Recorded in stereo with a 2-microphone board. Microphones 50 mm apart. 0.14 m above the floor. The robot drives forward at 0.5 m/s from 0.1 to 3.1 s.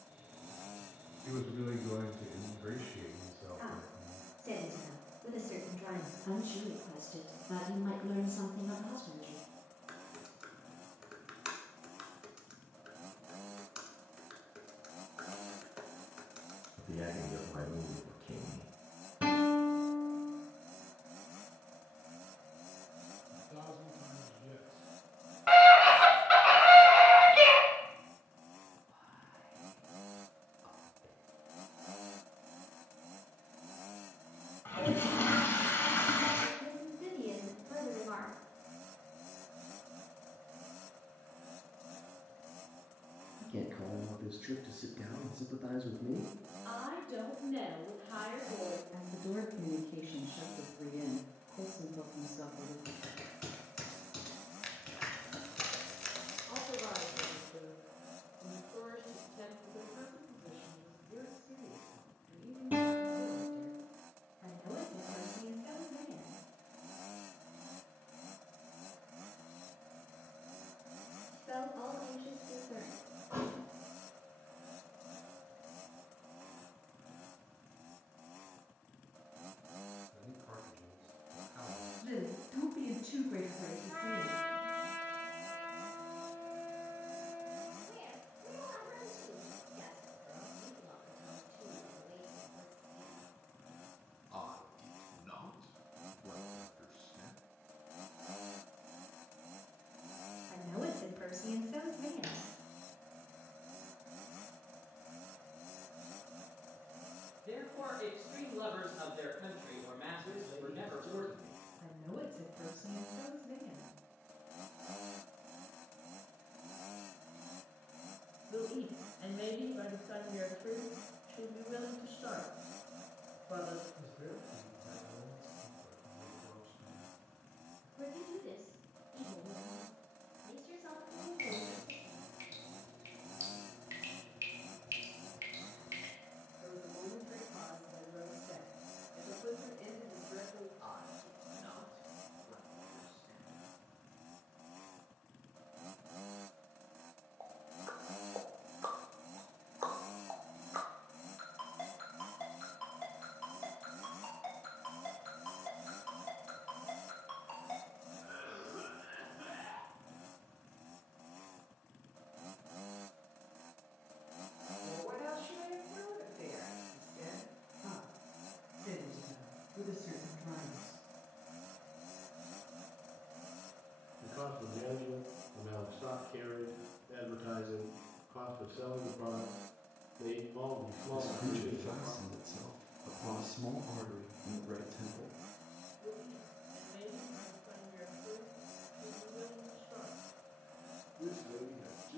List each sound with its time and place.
1.2 s a man speaking: 30° right (ahead or behind), 1.7 m
3.6 s a woman speaking: 60° right (ahead or behind), 2.5 m
6.2 s a woman speaking: 30° left (ahead or behind), 1.7 m
9.9 s typing on a keyboard: 15° right (ahead or behind), 0.6 m
16.8 s a man speaking: centre (ahead or behind), 1.1 m
19.2 s a guitar: 30° right (ahead or behind), 1.1 m
23.3 s a man speaking: 5° right (ahead or behind), 1.2 m
25.5 s a scream: 5° right (ahead or behind), 1.1 m
28.9 s whispering: 20° right (ahead or behind), 1.1 m
34.6 s a toilet flushing: 45° left (ahead or behind), 0.5 m
36.6 s a woman speaking: 25° right (ahead or behind), 1.1 m
43.4 s a man speaking: 25° right (ahead or behind), 1.7 m
46.6 s a woman speaking: 30° right (ahead or behind), 1.3 m
48.9 s a woman speaking: 40° left (ahead or behind), 1.8 m
52.9 s typing on a keyboard: centre (ahead or behind), 1.6 m
54.6 s a crack: 10° left (ahead or behind), 0.7 m
56.5 s a woman speaking: 10° left (ahead or behind), 1.3 m
59.6 s a woman speaking: 10° right (ahead or behind), 1.1 m
62.7 s a guitar: 35° right (ahead or behind), 0.9 m
64.4 s a woman speaking: 15° left (ahead or behind), 1.1 m
71.3 s a woman speaking: 20° left (ahead or behind), 1.7 m
73.3 s a thud: 55° right (ahead or behind), 1.0 m
80.1 s a man speaking: 20° right (ahead or behind), 1.1 m
82.0 s a woman speaking: 25° right (ahead or behind), 1.3 m
83.9 s a trumpet: 30° right (ahead or behind), 1.0 m
87.8 s a woman speaking: 45° right (ahead or behind), 2 m
94.3 s a man speaking: 10° left (ahead or behind), 1.1 m
100.5 s a woman speaking: 5° right (ahead or behind), 1.1 m
102.2 s a dropped coin: 60° right (ahead or behind), 0.7 m
107.5 s a man speaking: 35° right (ahead or behind), 1.8 m
110.2 s a man speaking: 40° right (ahead or behind), 1.7 m
111.8 s a woman speaking: 30° right (ahead or behind), 1.9 m
118.5 s a woman speaking: 10° left (ahead or behind), 1.5 m
124.0 s a man speaking: 20° right (ahead or behind), 1.2 m
128.0 s a woman speaking: 20° left (ahead or behind), 1.9 m
131.4 s dripping: 70° right (ahead or behind), 0.9 m
136.6 s a woman speaking: 15° right (ahead or behind), 1.2 m
140.8 s a man speaking: centre (ahead or behind), 2.0 m
147.4 s ticking: 65° right (ahead or behind), 0.6 m
151.4 s a ringtone: 15° left (ahead or behind), 1.9 m
158.2 s a cough: 20° right (ahead or behind), 1.3 m
164.8 s a woman speaking: 30° right (ahead or behind), 1.4 m
167.8 s a woman speaking: 15° left (ahead or behind), 2.5 m
174.2 s a man speaking: 40° right (ahead or behind), 1.5 m
181.1 s a man speaking: 20° right (ahead or behind), 1.3 m
186.0 s a woman speaking: 20° right (ahead or behind), 1.0 m
191.2 s a man speaking: 30° right (ahead or behind), 1.8 m